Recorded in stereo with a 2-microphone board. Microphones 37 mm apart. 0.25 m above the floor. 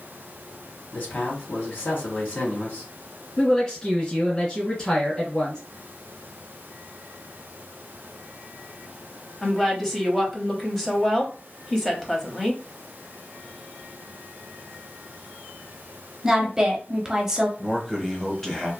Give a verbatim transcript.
This path was excessively sinuous. We will excuse you and let you retire at once. I'm glad to see you up and looking so well, he said pleasantly. Not a bit, replied Silk. Nor could he hope to have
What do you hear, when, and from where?
0.9 s a man speaking: 45° left (ahead or behind), 1.7 m
3.4 s a woman speaking: 15° left (ahead or behind), 1.8 m
9.4 s a woman speaking: 10° left (ahead or behind), 1.0 m
16.2 s a woman speaking: 15° right (ahead or behind), 0.9 m
17.6 s a man speaking: 10° left (ahead or behind), 1.1 m